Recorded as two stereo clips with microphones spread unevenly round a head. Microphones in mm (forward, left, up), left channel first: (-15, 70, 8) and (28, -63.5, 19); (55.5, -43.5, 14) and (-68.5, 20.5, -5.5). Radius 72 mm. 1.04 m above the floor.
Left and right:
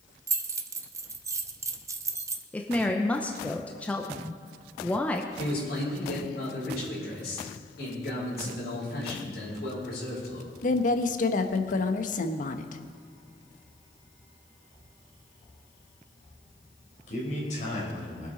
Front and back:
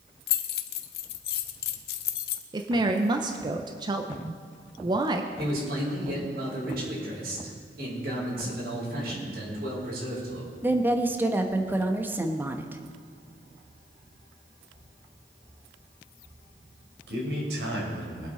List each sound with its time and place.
0.3 s keys jangling: straight ahead, 0.7 m
2.5 s a woman speaking: straight behind, 0.8 m
5.4 s a man speaking: 130° left, 5.5 m
10.6 s a woman speaking: 75° left, 1.0 m
17.1 s a man speaking: 150° left, 4.5 m